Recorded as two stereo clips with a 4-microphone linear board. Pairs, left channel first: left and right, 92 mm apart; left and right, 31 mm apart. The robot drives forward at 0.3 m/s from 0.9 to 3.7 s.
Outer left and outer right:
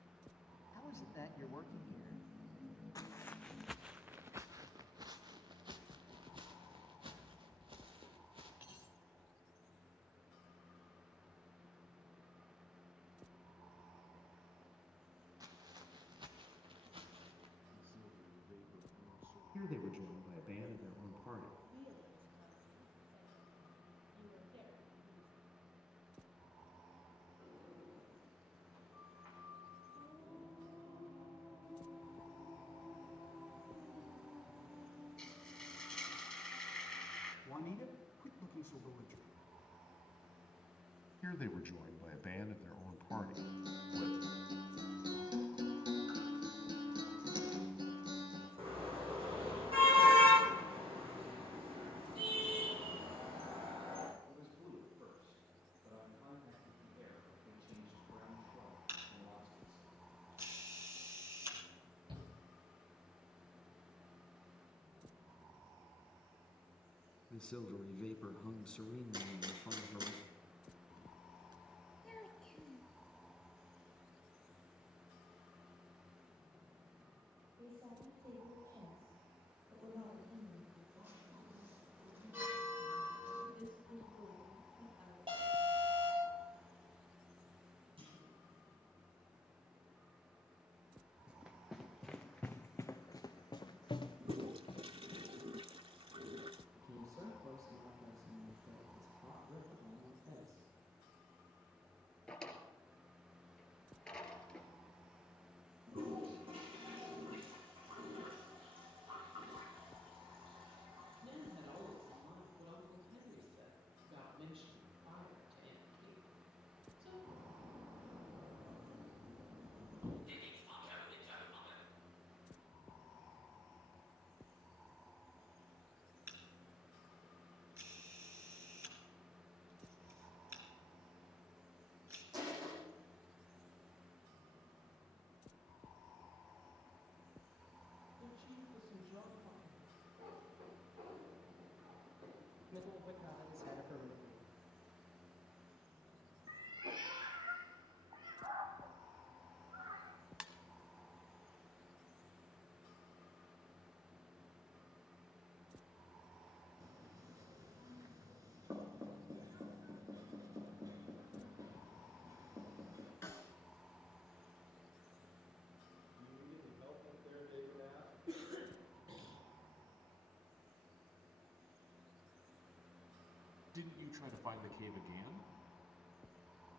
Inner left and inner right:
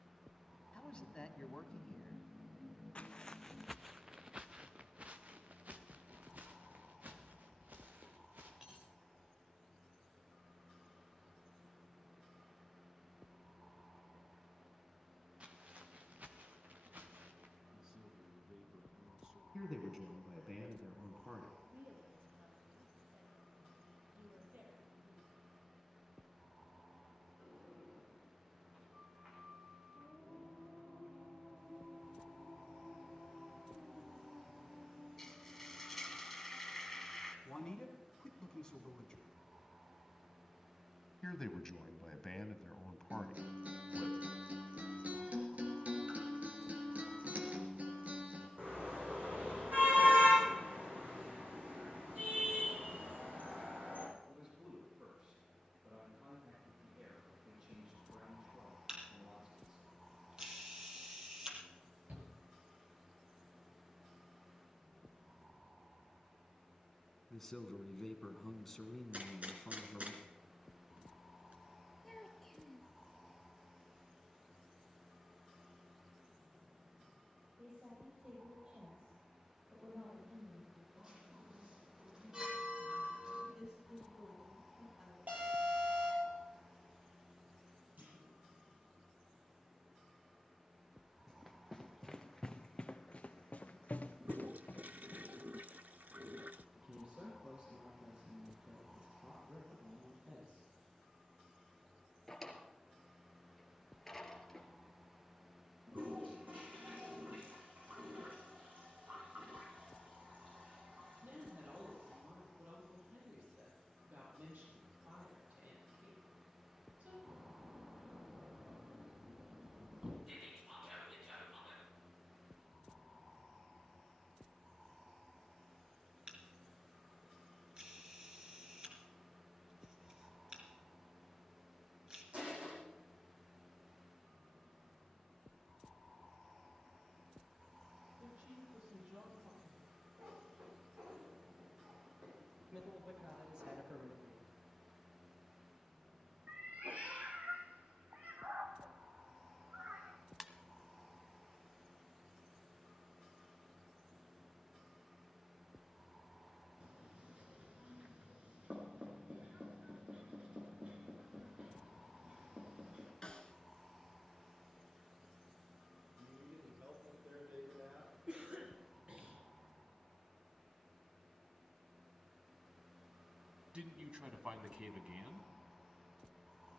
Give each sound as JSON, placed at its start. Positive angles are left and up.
{"t": 0.7, "sound": "a man speaking", "side_deg": 35, "distance_m": 1.2}
{"t": 3.0, "sound": "footsteps", "side_deg": 45, "distance_m": 0.7}
{"t": 8.6, "sound": "a dropped coin", "side_deg": -30, "distance_m": 9.0}
{"t": 15.4, "sound": "footsteps", "side_deg": -40, "distance_m": 2.5}
{"t": 17.7, "sound": "a man speaking", "side_deg": -25, "distance_m": 3.0}
{"t": 19.5, "sound": "a man speaking", "side_deg": -10, "distance_m": 1.9}
{"t": 21.6, "sound": "a woman speaking", "side_deg": -75, "distance_m": 5.0}
{"t": 27.4, "sound": "a sliding door", "side_deg": -35, "distance_m": 6.5}
{"t": 29.9, "sound": "singing", "side_deg": -20, "distance_m": 6.5}
{"t": 35.2, "sound": "frying", "side_deg": 10, "distance_m": 1.9}
{"t": 37.5, "sound": "a man speaking", "side_deg": 25, "distance_m": 1.8}
{"t": 41.2, "sound": "a man speaking", "side_deg": 15, "distance_m": 1.0}
{"t": 43.1, "sound": "a guitar", "side_deg": -55, "distance_m": 2.5}
{"t": 48.6, "sound": "a car horn", "side_deg": -85, "distance_m": 7.0}
{"t": 54.3, "sound": "a man speaking", "side_deg": -45, "distance_m": 6.0}
{"t": 58.9, "sound": "a camera shutter", "side_deg": -25, "distance_m": 4.5}
{"t": 62.1, "sound": "a shout", "side_deg": -65, "distance_m": 5.0}
{"t": 67.3, "sound": "a man speaking", "side_deg": 10, "distance_m": 1.7}
{"t": 69.1, "sound": "a gunshot", "side_deg": -50, "distance_m": 2.5}
{"t": 72.0, "sound": "a child speaking", "side_deg": 5, "distance_m": 2.0}
{"t": 77.6, "sound": "a woman speaking", "side_deg": -35, "distance_m": 7.5}
{"t": 81.0, "sound": "a chime", "side_deg": -25, "distance_m": 8.5}
{"t": 83.5, "sound": "a woman speaking", "side_deg": -15, "distance_m": 7.0}
{"t": 85.3, "sound": "an alarm", "side_deg": -65, "distance_m": 6.0}
{"t": 88.0, "sound": "a clunk", "side_deg": -70, "distance_m": 7.5}
{"t": 91.3, "sound": "running footsteps", "side_deg": -10, "distance_m": 1.4}
{"t": 94.2, "sound": "a toilet flushing", "side_deg": -80, "distance_m": 0.6}
{"t": 96.8, "sound": "a man speaking", "side_deg": -40, "distance_m": 5.5}
{"t": 102.3, "sound": "a drawer", "side_deg": 10, "distance_m": 2.0}
{"t": 105.9, "sound": "a toilet flushing", "side_deg": -80, "distance_m": 6.5}
{"t": 111.2, "sound": "a woman speaking", "side_deg": -75, "distance_m": 6.0}
{"t": 117.2, "sound": "a door slam", "side_deg": -30, "distance_m": 5.5}
{"t": 120.3, "sound": "whispering", "side_deg": -25, "distance_m": 6.5}
{"t": 126.3, "sound": "a camera shutter", "side_deg": -30, "distance_m": 3.0}
{"t": 132.3, "sound": "crushing", "side_deg": -50, "distance_m": 8.0}
{"t": 138.2, "sound": "a woman speaking", "side_deg": -60, "distance_m": 8.0}
{"t": 140.2, "sound": "a cat meowing", "side_deg": -85, "distance_m": 6.5}
{"t": 142.7, "sound": "a man speaking", "side_deg": -35, "distance_m": 5.0}
{"t": 146.5, "sound": "a cat meowing", "side_deg": -55, "distance_m": 1.5}
{"t": 150.4, "sound": "a ringtone", "side_deg": -10, "distance_m": 1.0}
{"t": 156.8, "sound": "knocking", "side_deg": -40, "distance_m": 2.5}
{"t": 163.2, "sound": "a snare drum", "side_deg": 30, "distance_m": 1.5}
{"t": 166.2, "sound": "a man speaking", "side_deg": -70, "distance_m": 5.5}
{"t": 168.3, "sound": "a cough", "side_deg": -40, "distance_m": 4.0}
{"t": 173.7, "sound": "a man speaking", "side_deg": -40, "distance_m": 1.6}